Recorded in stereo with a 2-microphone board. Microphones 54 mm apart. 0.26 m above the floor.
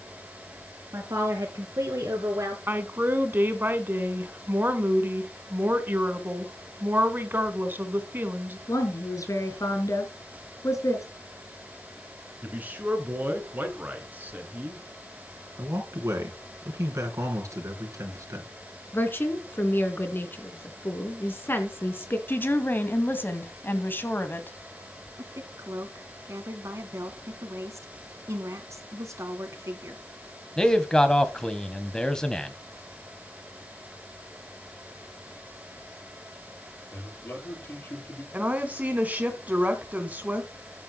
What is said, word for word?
My father had completely overwhelmed. I grew day by day more moody, more irritable, more regardless of the feelings. One he was very fond of was this. To be sure, boy, quite right, said he. I walked away, looking back almost at every tenth step. Virtue, for mere good nature, is a fool, is sense and spirit. She drew rein and listened, and was sure of it. A thick cloak, gathered by a belt at the waist, enwraps the stalwart figure. They've got off clean, and there's an end. And I have seen a ship direct and swift,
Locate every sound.
0.9 s a woman speaking: 70° right (ahead or behind), 3.5 m; by 2.6 s 65° right (ahead or behind), 3 m
2.7 s a woman speaking: 40° right (ahead or behind), 2.5 m
8.7 s a woman speaking: 70° left (ahead or behind), 4 m
12.4 s a man speaking: 30° right (ahead or behind), 3 m
15.6 s a man speaking: 65° right (ahead or behind), 3.5 m
18.9 s a woman speaking: 40° left (ahead or behind), 2.5 m
22.3 s a woman speaking: 35° left (ahead or behind), 2.0 m
25.2 s a woman speaking: 60° right (ahead or behind), 3 m
30.6 s a man speaking: 10° left (ahead or behind), 1.6 m
36.9 s a man speaking: 45° left (ahead or behind), 8 m
38.3 s a woman speaking: 25° right (ahead or behind), 1.8 m